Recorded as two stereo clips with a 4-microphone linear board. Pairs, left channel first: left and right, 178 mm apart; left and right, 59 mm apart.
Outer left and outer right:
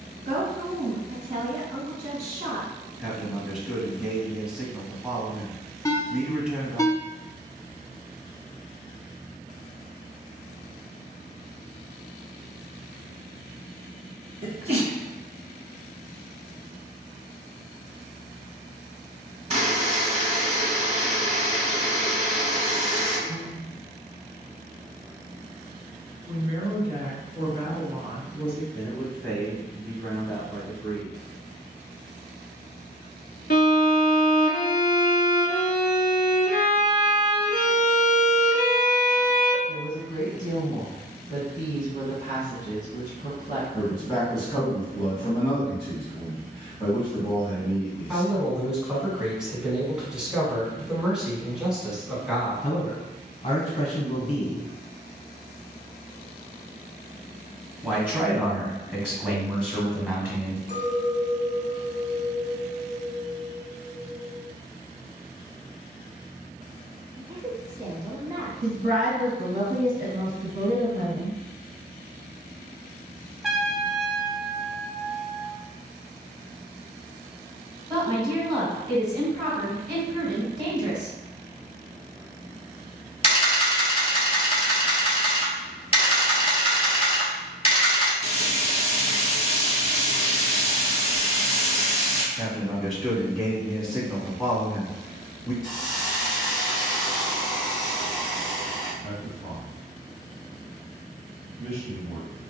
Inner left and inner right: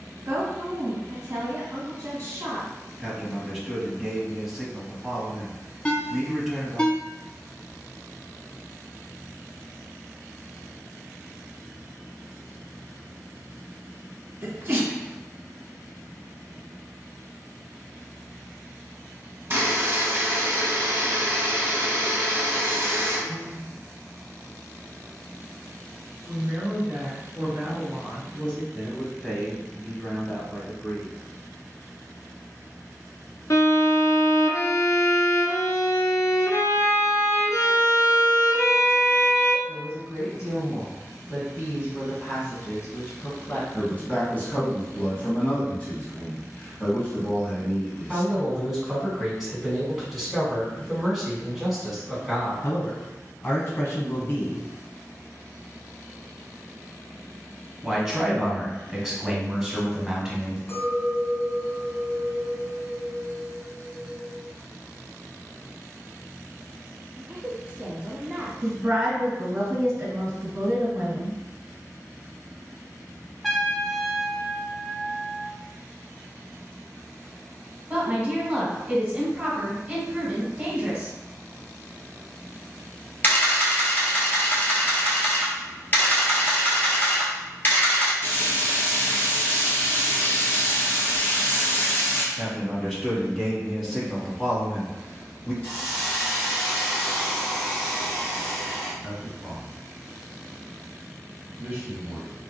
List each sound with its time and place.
0.2 s a woman speaking: 45° right (ahead or behind), 1.4 m
3.0 s a man speaking: 5° right (ahead or behind), 1.1 m
5.8 s a ringtone: 20° left (ahead or behind), 0.7 m
7.7 s whispering: 30° left (ahead or behind), 1.2 m
14.4 s a sneeze: 40° right (ahead or behind), 1.4 m
19.5 s a buzzer: 40° right (ahead or behind), 1.4 m
23.3 s a piano: 40° right (ahead or behind), 0.6 m
26.2 s a woman speaking: 30° right (ahead or behind), 1.4 m
28.7 s a man speaking: 15° left (ahead or behind), 1.0 m
33.5 s a violin: 60° left (ahead or behind), 0.6 m
39.7 s a woman speaking: 45° left (ahead or behind), 1.8 m
43.7 s a man speaking: 20° left (ahead or behind), 1.6 m
48.1 s a man speaking: 5° right (ahead or behind), 1.6 m
52.6 s a man speaking: 40° left (ahead or behind), 1.2 m
57.8 s a man speaking: 10° right (ahead or behind), 1.4 m
60.7 s a clink: 50° left (ahead or behind), 0.9 m
67.2 s a woman speaking: 25° right (ahead or behind), 1.3 m
68.6 s a woman speaking: 50° right (ahead or behind), 1.8 m
73.4 s a trumpet: centre (ahead or behind), 0.5 m
77.9 s a woman speaking: 25° right (ahead or behind), 1.3 m
83.2 s a camera shutter: 35° left (ahead or behind), 1.4 m
88.2 s frying: 35° left (ahead or behind), 1.3 m
92.3 s a man speaking: centre (ahead or behind), 1.4 m
95.6 s a hiss: 25° left (ahead or behind), 1.5 m
99.0 s a man speaking: 35° right (ahead or behind), 1.8 m